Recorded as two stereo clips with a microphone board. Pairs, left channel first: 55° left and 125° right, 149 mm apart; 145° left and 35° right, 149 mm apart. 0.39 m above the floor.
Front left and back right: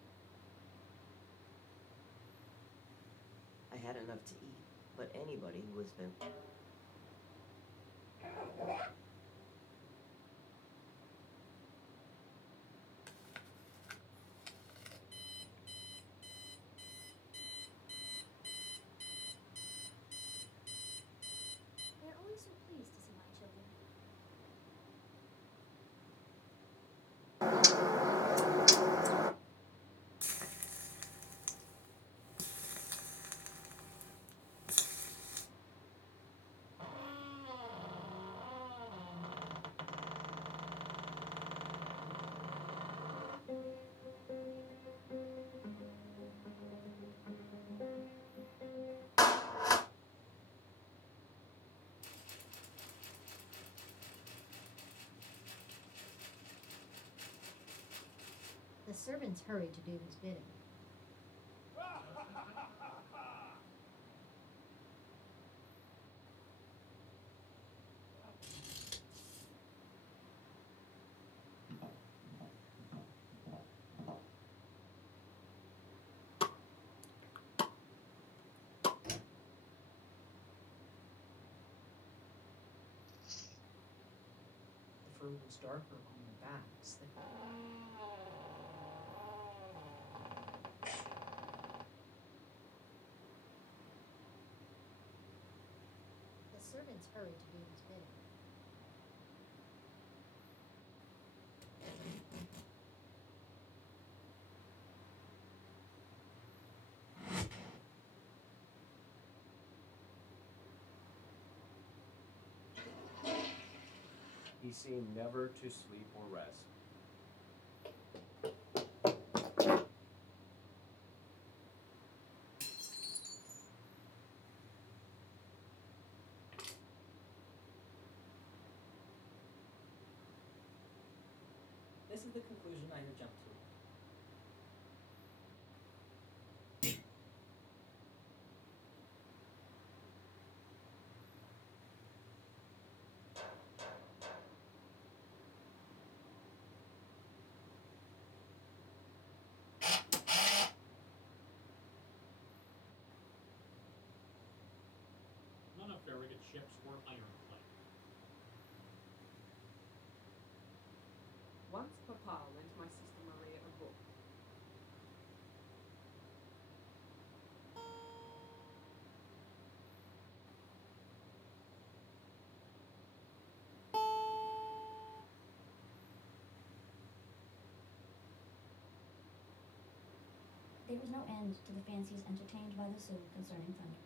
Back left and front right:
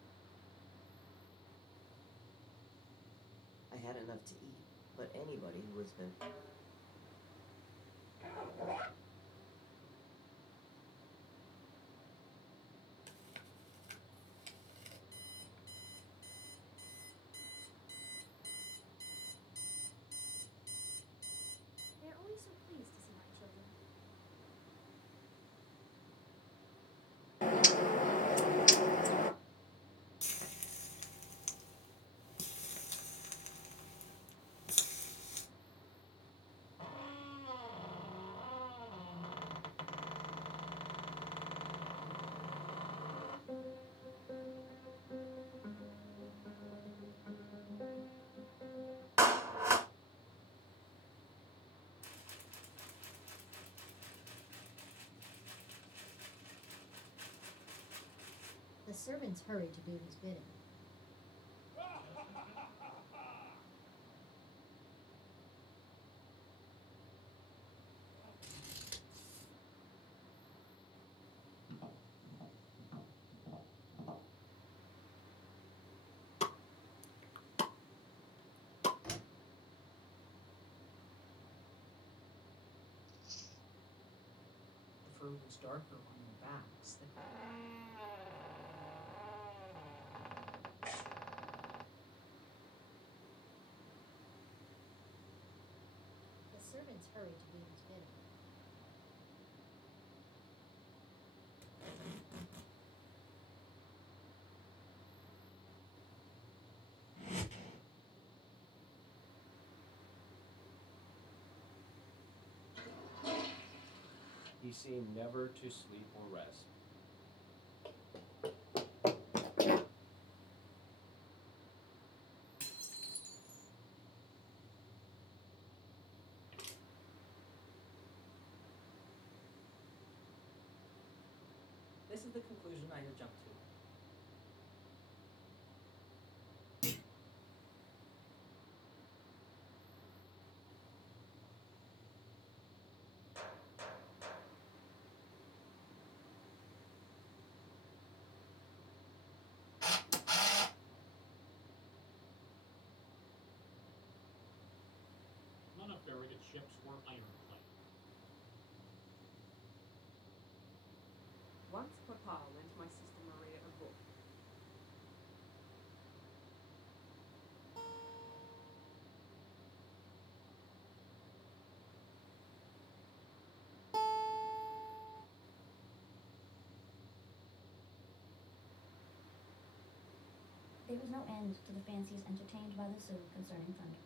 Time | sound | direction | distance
3.7 | a man speaking | 130° left | 0.8 m
6.2 | a snare drum | 140° right | 0.9 m
8.2 | a zipper | 70° left | 2.0 m
13.1 | chewing | 25° right | 0.8 m
15.1 | an alarm clock | 145° right | 0.7 m
22.0 | a woman speaking | 20° left | 0.8 m
27.4 | a bird | 170° left | 0.6 m
30.2 | frying | 165° left | 0.7 m
36.8 | a squeak | 170° right | 0.6 m
43.5 | a piano | 95° left | 1.0 m
49.2 | a clap | 20° left | 0.8 m
52.0 | a rattle | 40° left | 1.6 m
58.9 | a woman speaking | 160° left | 0.9 m
61.7 | laughter | 110° left | 1.4 m
68.4 | scissors | 40° left | 2 m
71.7 | tapping | 160° right | 3 m
76.4 | a pop | 105° left | 0.5 m
79.0 | a door slam | 130° right | 1.5 m
83.1 | chewing | 40° right | 1.2 m
85.0 | a woman speaking | 175° left | 1.9 m
87.2 | a squeak | 130° right | 0.5 m
90.8 | tearing paper | 65° left | 2 m
96.5 | a woman speaking | 5° left | 1.1 m
101.6 | tape being pulled | 45° left | 1.2 m
107.2 | a whoosh | 160° left | 1.8 m
112.8 | a toilet flushing | 90° left | 1.1 m
114.6 | a man speaking | 115° left | 1.1 m
117.8 | running footsteps | 75° left | 1.6 m
122.6 | dishes clattering | 140° right | 3 m
126.5 | crushing | 155° left | 1.5 m
132.1 | a man speaking | 60° left | 2 m
136.8 | a clunk | 80° left | 1.1 m
143.3 | a gunshot | 105° right | 0.9 m
149.8 | a camera shutter | 80° left | 1.1 m
155.7 | a man speaking | 170° right | 3 m
161.7 | a woman speaking | 95° left | 1.3 m
167.8 | a guitar | 165° right | 1.2 m
173.9 | a guitar | 15° right | 0.7 m
180.9 | a woman speaking | 45° left | 2.0 m